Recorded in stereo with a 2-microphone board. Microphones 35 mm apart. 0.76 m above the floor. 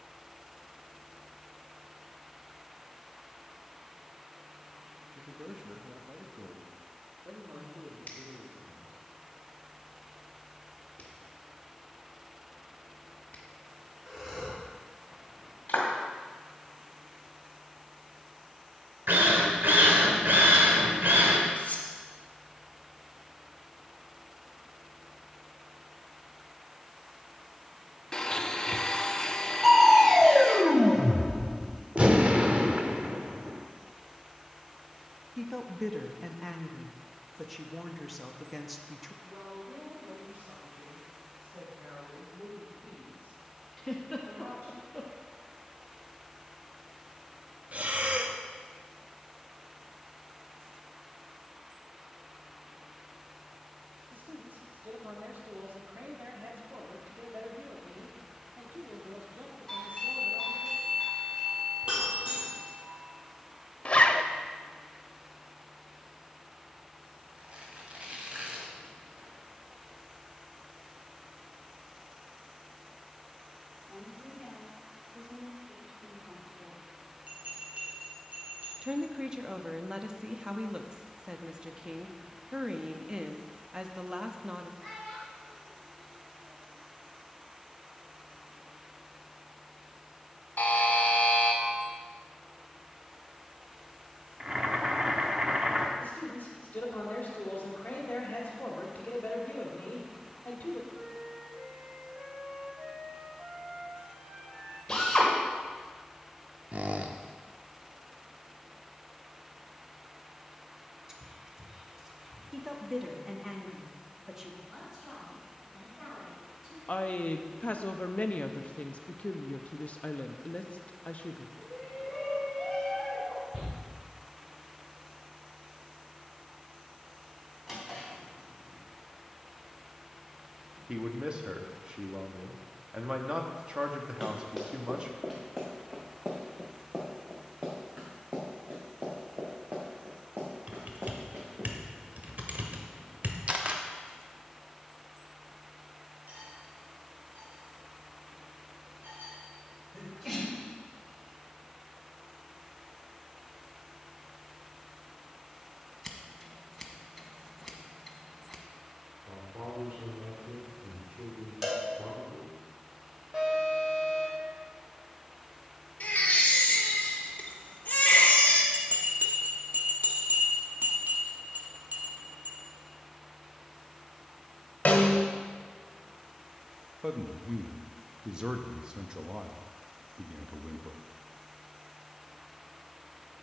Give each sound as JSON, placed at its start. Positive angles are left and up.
{"t": 5.2, "sound": "a man speaking", "side_deg": -15, "distance_m": 1.0}
{"t": 8.1, "sound": "a finger snap", "side_deg": 50, "distance_m": 1.4}
{"t": 14.1, "sound": "breathing", "side_deg": -20, "distance_m": 2.5}
{"t": 15.7, "sound": "a clap", "side_deg": 65, "distance_m": 1.9}
{"t": 19.1, "sound": "a drill", "side_deg": -85, "distance_m": 1.3}
{"t": 21.6, "sound": "cutlery clinking", "side_deg": 50, "distance_m": 1.2}
{"t": 28.1, "sound": "a blender", "side_deg": 20, "distance_m": 0.5}
{"t": 29.6, "sound": "crushing", "side_deg": -5, "distance_m": 0.9}
{"t": 31.9, "sound": "an explosion", "side_deg": -40, "distance_m": 0.7}
{"t": 35.4, "sound": "a woman speaking", "side_deg": 0, "distance_m": 0.7}
{"t": 39.2, "sound": "a woman speaking", "side_deg": -80, "distance_m": 3.5}
{"t": 43.8, "sound": "a giggle", "side_deg": 10, "distance_m": 1.0}
{"t": 47.7, "sound": "breathing", "side_deg": -40, "distance_m": 0.7}
{"t": 54.1, "sound": "a man speaking", "side_deg": -65, "distance_m": 1.4}
{"t": 59.7, "sound": "a doorbell", "side_deg": 10, "distance_m": 2.5}
{"t": 61.8, "sound": "breaking glass", "side_deg": -25, "distance_m": 4.0}
{"t": 63.9, "sound": "a zipper", "side_deg": 40, "distance_m": 0.6}
{"t": 67.4, "sound": "tearing paper", "side_deg": -35, "distance_m": 1.8}
{"t": 73.9, "sound": "a woman speaking", "side_deg": -15, "distance_m": 2.5}
{"t": 77.3, "sound": "a bell", "side_deg": -45, "distance_m": 2.0}
{"t": 78.8, "sound": "a woman speaking", "side_deg": -25, "distance_m": 0.7}
{"t": 84.8, "sound": "a child speaking", "side_deg": -30, "distance_m": 3.0}
{"t": 90.6, "sound": "a buzzer", "side_deg": 60, "distance_m": 1.3}
{"t": 94.4, "sound": "boiling", "side_deg": -20, "distance_m": 0.9}
{"t": 96.0, "sound": "a man speaking", "side_deg": 60, "distance_m": 1.9}
{"t": 100.9, "sound": "a flute", "side_deg": -55, "distance_m": 2.0}
{"t": 104.9, "sound": "a drill", "side_deg": 20, "distance_m": 2.5}
{"t": 106.7, "sound": "a squeak", "side_deg": -45, "distance_m": 0.6}
{"t": 111.1, "sound": "whispering", "side_deg": -15, "distance_m": 1.6}
{"t": 112.5, "sound": "a woman speaking", "side_deg": -10, "distance_m": 1.3}
{"t": 114.7, "sound": "a woman speaking", "side_deg": -10, "distance_m": 4.0}
{"t": 116.9, "sound": "a woman speaking", "side_deg": 45, "distance_m": 0.6}
{"t": 121.6, "sound": "a shout", "side_deg": 10, "distance_m": 3.5}
{"t": 123.5, "sound": "a shout", "side_deg": -35, "distance_m": 4.0}
{"t": 127.7, "sound": "a drawer", "side_deg": -5, "distance_m": 3.0}
{"t": 130.9, "sound": "a man speaking", "side_deg": -25, "distance_m": 0.9}
{"t": 134.2, "sound": "running footsteps", "side_deg": -15, "distance_m": 4.0}
{"t": 140.7, "sound": "typing on a keyboard", "side_deg": -55, "distance_m": 1.1}
{"t": 143.5, "sound": "a camera shutter", "side_deg": -40, "distance_m": 0.9}
{"t": 146.3, "sound": "cutlery clinking", "side_deg": -65, "distance_m": 3.0}
{"t": 149.9, "sound": "a sneeze", "side_deg": -20, "distance_m": 3.0}
{"t": 156.0, "sound": "scissors", "side_deg": 5, "distance_m": 1.2}
{"t": 159.3, "sound": "a man speaking", "side_deg": -55, "distance_m": 1.7}
{"t": 161.6, "sound": "a cowbell", "side_deg": -15, "distance_m": 1.8}
{"t": 163.3, "sound": "an alarm", "side_deg": -20, "distance_m": 2.5}
{"t": 166.0, "sound": "a baby crying", "side_deg": 55, "distance_m": 1.4}
{"t": 168.7, "sound": "a bell", "side_deg": -65, "distance_m": 1.5}
{"t": 174.8, "sound": "a snare drum", "side_deg": 55, "distance_m": 1.4}
{"t": 177.0, "sound": "a man speaking", "side_deg": -25, "distance_m": 0.7}